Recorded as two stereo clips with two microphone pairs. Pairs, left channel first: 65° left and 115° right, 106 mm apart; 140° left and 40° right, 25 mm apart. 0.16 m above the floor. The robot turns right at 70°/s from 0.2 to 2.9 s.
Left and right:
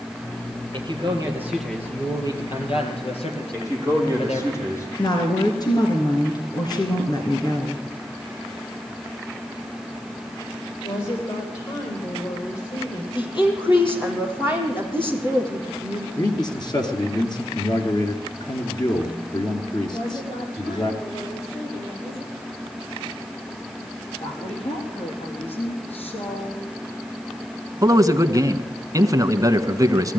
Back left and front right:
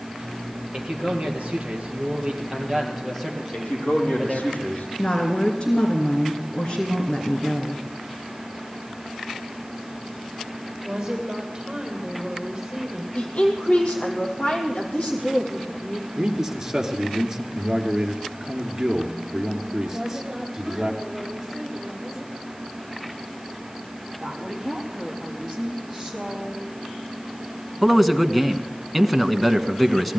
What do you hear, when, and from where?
0.7 s a man speaking: 90° right, 4 m; by 4.5 s 65° left, 4 m
3.5 s a man speaking: 130° left, 5.5 m
5.0 s a woman speaking: 100° left, 2.5 m
10.8 s a woman speaking: 30° left, 4 m
13.1 s a woman speaking: 105° left, 5.5 m
16.2 s a man speaking: 25° left, 2.5 m
19.9 s a woman speaking: 40° left, 6.5 m
24.1 s a woman speaking: 50° left, 5 m
27.8 s a man speaking: 135° right, 1.2 m